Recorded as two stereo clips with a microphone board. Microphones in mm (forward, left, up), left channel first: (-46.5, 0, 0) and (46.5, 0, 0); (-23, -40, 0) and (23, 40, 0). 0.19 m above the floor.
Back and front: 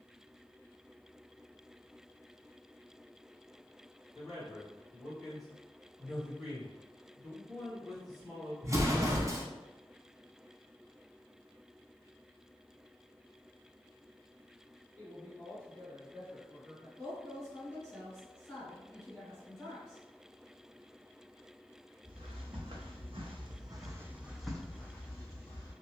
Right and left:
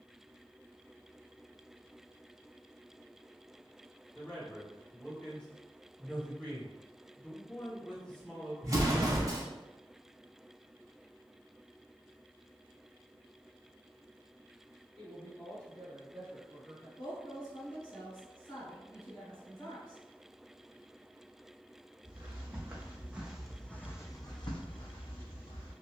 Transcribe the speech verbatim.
The red room, Wilkins, go to green. The one with the small opening. It will be altogether better for her. Both girls from themselves sigh into their husband's arms.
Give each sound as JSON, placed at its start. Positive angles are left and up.
{"t": 4.2, "sound": "a man speaking", "azimuth_deg": -80, "distance_m": 1.5}
{"t": 8.6, "sound": "an explosion", "azimuth_deg": 40, "distance_m": 0.6}
{"t": 15.0, "sound": "a woman speaking", "azimuth_deg": -70, "distance_m": 1.8}
{"t": 17.0, "sound": "a woman speaking", "azimuth_deg": -125, "distance_m": 1.8}
{"t": 22.0, "sound": "footsteps", "azimuth_deg": 5, "distance_m": 1.2}